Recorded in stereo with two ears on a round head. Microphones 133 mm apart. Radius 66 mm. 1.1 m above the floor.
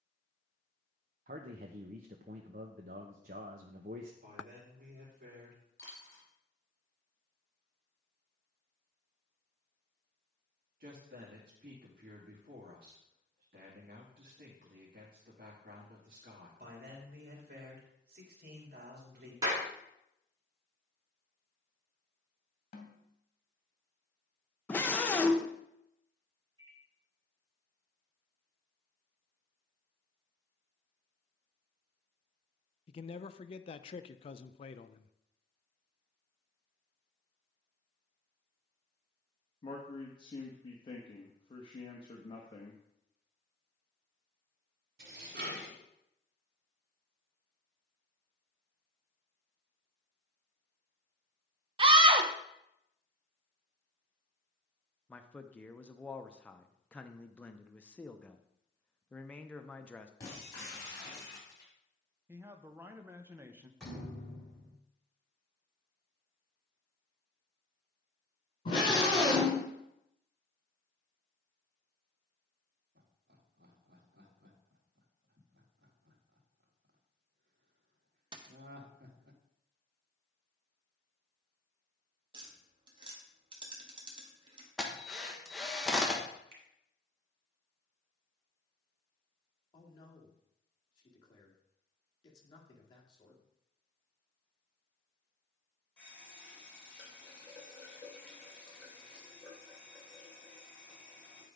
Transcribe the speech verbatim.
Hardly had he reached a point above the dog's jaws when a voice, "By then we had fared." Just then its peak appeared before us, standing out distinctly against the background of the sky. By then we had fared sixteen thousand leagues. He can never forget that trick your cousin played on him. Marguerite seemed to be thinking, for she answered nothing. My footgear was of walrus hide, cunningly blended with seal gum. The remainder of my dress... He had the right imagination. Oh no, she declared. It's nothing of that sort.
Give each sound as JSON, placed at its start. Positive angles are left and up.
{"t": 1.3, "sound": "a man speaking", "side_deg": -60, "distance_m": 0.8}
{"t": 4.2, "sound": "a man speaking", "side_deg": -65, "distance_m": 3.0}
{"t": 5.8, "sound": "a dropped coin", "side_deg": 25, "distance_m": 3.5}
{"t": 10.8, "sound": "a man speaking", "side_deg": -70, "distance_m": 2.0}
{"t": 16.6, "sound": "a man speaking", "side_deg": -70, "distance_m": 3.0}
{"t": 19.4, "sound": "a clap", "side_deg": -25, "distance_m": 2.5}
{"t": 22.7, "sound": "a snare drum", "side_deg": 50, "distance_m": 2.5}
{"t": 24.7, "sound": "a scream", "side_deg": 10, "distance_m": 0.8}
{"t": 26.6, "sound": "a microwave", "side_deg": -30, "distance_m": 3.5}
{"t": 32.9, "sound": "a man speaking", "side_deg": 40, "distance_m": 0.5}
{"t": 39.6, "sound": "a man speaking", "side_deg": 35, "distance_m": 1.1}
{"t": 45.0, "sound": "dishes clattering", "side_deg": -80, "distance_m": 3.5}
{"t": 51.8, "sound": "a scream", "side_deg": -35, "distance_m": 0.8}
{"t": 55.1, "sound": "a man speaking", "side_deg": 10, "distance_m": 0.7}
{"t": 60.2, "sound": "breaking glass", "side_deg": 25, "distance_m": 4.5}
{"t": 62.3, "sound": "a man speaking", "side_deg": -15, "distance_m": 0.9}
{"t": 63.8, "sound": "a thud", "side_deg": 5, "distance_m": 5.5}
{"t": 68.7, "sound": "a scream", "side_deg": 45, "distance_m": 5.0}
{"t": 73.0, "sound": "laughter", "side_deg": -85, "distance_m": 1.9}
{"t": 78.3, "sound": "a dropped coin", "side_deg": -30, "distance_m": 1.0}
{"t": 82.3, "sound": "tapping", "side_deg": -35, "distance_m": 1.6}
{"t": 84.8, "sound": "a drill", "side_deg": 0, "distance_m": 1.3}
{"t": 86.5, "sound": "a finger snap", "side_deg": -75, "distance_m": 2.0}
{"t": 89.7, "sound": "a man speaking", "side_deg": 30, "distance_m": 2.0}
{"t": 96.0, "sound": "a running tap", "side_deg": 10, "distance_m": 3.5}